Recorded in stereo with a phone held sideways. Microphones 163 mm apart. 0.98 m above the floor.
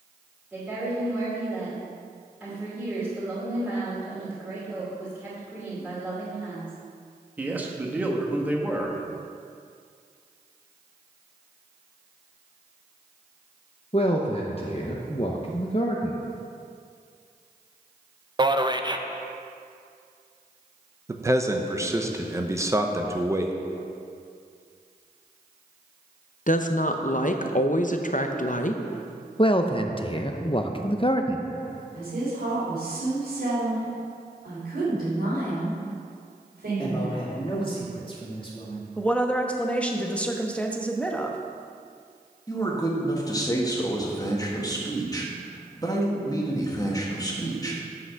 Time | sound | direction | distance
0.5 | a woman speaking | 5° right (ahead or behind) | 3 m
7.4 | a man speaking | 10° right (ahead or behind) | 1.2 m
13.9 | a man speaking | 40° left (ahead or behind) | 0.7 m
18.4 | a man speaking | 25° right (ahead or behind) | 0.5 m
21.1 | a man speaking | 20° right (ahead or behind) | 0.7 m
26.5 | a woman speaking | 55° left (ahead or behind) | 0.6 m
29.4 | a man speaking | 35° left (ahead or behind) | 0.6 m
31.9 | a woman speaking | 80° right | 3.5 m
36.8 | a man speaking | 30° left (ahead or behind) | 2 m
39.0 | a woman speaking | 5° left (ahead or behind) | 0.9 m
42.5 | a man speaking | 20° left (ahead or behind) | 1.6 m